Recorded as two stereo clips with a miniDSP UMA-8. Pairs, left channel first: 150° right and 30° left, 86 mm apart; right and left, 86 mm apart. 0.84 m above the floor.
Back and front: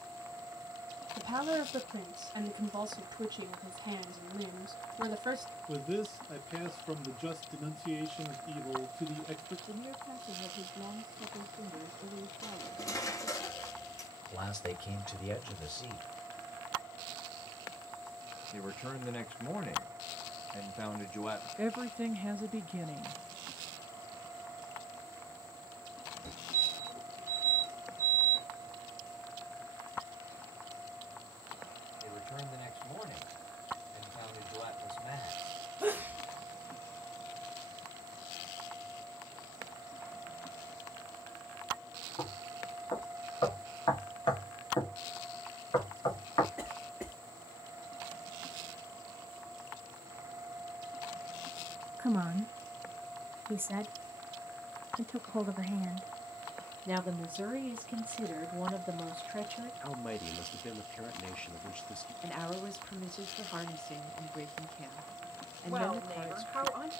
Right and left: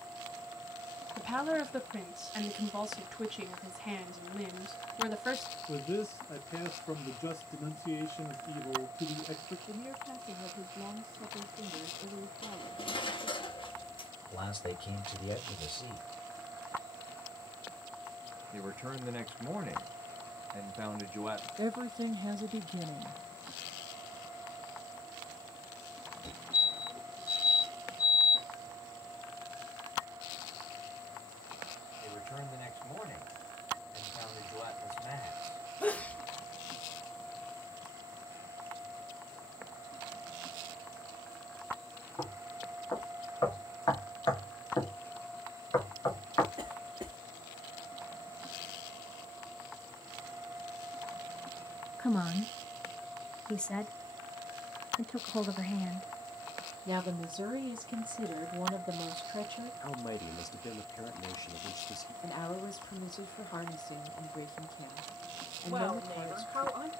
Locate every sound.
1.2 s a woman speaking: 5° left, 1.2 m
5.7 s a man speaking: 55° right, 0.9 m
9.7 s a woman speaking: 15° left, 0.8 m
12.4 s cutlery clinking: 100° right, 0.9 m
14.3 s a man speaking: 105° right, 2 m
18.5 s a man speaking: 145° left, 0.8 m
21.6 s a woman speaking: 100° left, 0.6 m
26.2 s a fire alarm: 100° right, 2.5 m
32.0 s a man speaking: 145° right, 2.5 m
35.8 s a sneeze: 25° right, 0.9 m
42.2 s knocking: 125° right, 1.5 m
46.6 s a cough: 110° left, 1.7 m
52.0 s a woman speaking: 20° right, 0.6 m
56.9 s a woman speaking: 100° left, 1.6 m
59.8 s a man speaking: 75° right, 0.7 m
62.2 s a woman speaking: 70° right, 0.8 m
65.7 s a woman speaking: 105° left, 2 m